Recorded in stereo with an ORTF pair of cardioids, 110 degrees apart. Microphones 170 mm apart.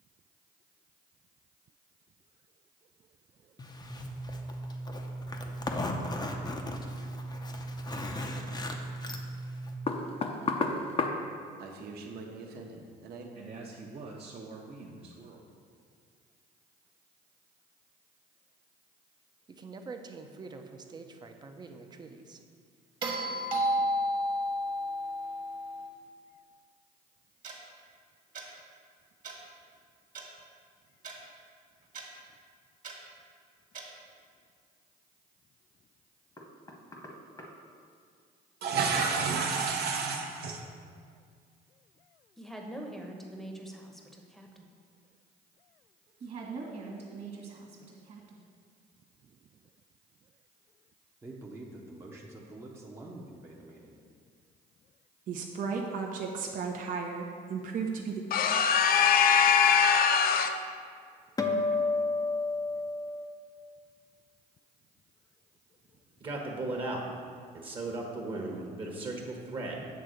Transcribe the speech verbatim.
I fear she might be offended, and I. And as he was, so are we in this world. You can never attain freedom from stage fright by reading a treatise. He had no errand to the Major's house or to the captain. He had no errand to the Major's house or to the captain. They believed that the motions of the lips alone convey the meaning. These bright objects sprang higher and proved to be the... Got the bullet out and sewed up the wound with a bit of surgical thread.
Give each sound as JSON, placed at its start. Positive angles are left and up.
{"t": 3.6, "sound": "a zipper", "azimuth_deg": 25, "distance_m": 0.7}
{"t": 9.9, "sound": "knocking", "azimuth_deg": 35, "distance_m": 0.7}
{"t": 11.6, "sound": "a man speaking", "azimuth_deg": -70, "distance_m": 1.2}
{"t": 13.3, "sound": "a man speaking", "azimuth_deg": -35, "distance_m": 0.9}
{"t": 19.5, "sound": "a man speaking", "azimuth_deg": -25, "distance_m": 0.7}
{"t": 23.0, "sound": "a doorbell", "azimuth_deg": -30, "distance_m": 1.4}
{"t": 27.4, "sound": "ticking", "azimuth_deg": -50, "distance_m": 1.6}
{"t": 36.4, "sound": "knocking", "azimuth_deg": 20, "distance_m": 1.0}
{"t": 38.6, "sound": "a toilet flushing", "azimuth_deg": -70, "distance_m": 0.9}
{"t": 42.4, "sound": "a woman speaking", "azimuth_deg": 0, "distance_m": 1.0}
{"t": 46.2, "sound": "a woman speaking", "azimuth_deg": -40, "distance_m": 1.8}
{"t": 51.2, "sound": "a man speaking", "azimuth_deg": -15, "distance_m": 0.9}
{"t": 55.3, "sound": "a woman speaking", "azimuth_deg": -55, "distance_m": 0.8}
{"t": 58.3, "sound": "a scream", "azimuth_deg": 65, "distance_m": 0.6}
{"t": 61.4, "sound": "a guitar", "azimuth_deg": 20, "distance_m": 0.6}
{"t": 66.2, "sound": "a man speaking", "azimuth_deg": -30, "distance_m": 1.2}